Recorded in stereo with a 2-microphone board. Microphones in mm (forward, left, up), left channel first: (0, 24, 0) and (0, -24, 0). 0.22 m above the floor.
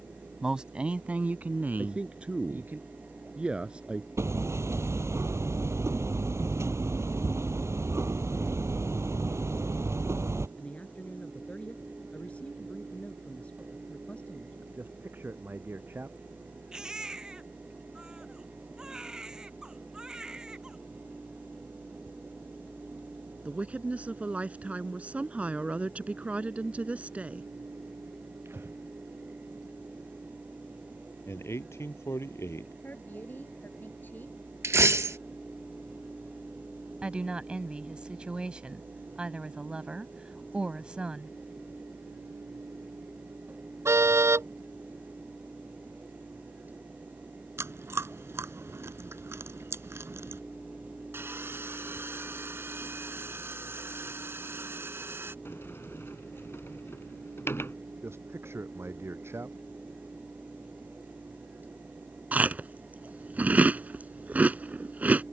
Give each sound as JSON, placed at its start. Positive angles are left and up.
{"t": 0.4, "sound": "a man speaking", "side_deg": -10}
{"t": 1.8, "sound": "a man speaking", "side_deg": -20}
{"t": 4.2, "sound": "hammering", "side_deg": -75}
{"t": 10.6, "sound": "a man speaking", "side_deg": 30}
{"t": 14.8, "sound": "a man speaking", "side_deg": -45}
{"t": 16.7, "sound": "a baby crying", "side_deg": -15}
{"t": 23.4, "sound": "a woman speaking", "side_deg": -30}
{"t": 28.4, "sound": "breathing", "side_deg": -55}
{"t": 31.3, "sound": "a man speaking", "side_deg": 70}
{"t": 32.8, "sound": "a woman speaking", "side_deg": 40}
{"t": 34.6, "sound": "a dropped coin", "side_deg": -75}
{"t": 37.0, "sound": "a woman speaking", "side_deg": -20}
{"t": 43.9, "sound": "a car horn", "side_deg": -75}
{"t": 47.6, "sound": "chewing", "side_deg": -70}
{"t": 51.1, "sound": "sawing", "side_deg": -60}
{"t": 55.5, "sound": "a sliding door", "side_deg": 60}
{"t": 58.0, "sound": "a man speaking", "side_deg": -65}
{"t": 62.3, "sound": "chewing", "side_deg": -35}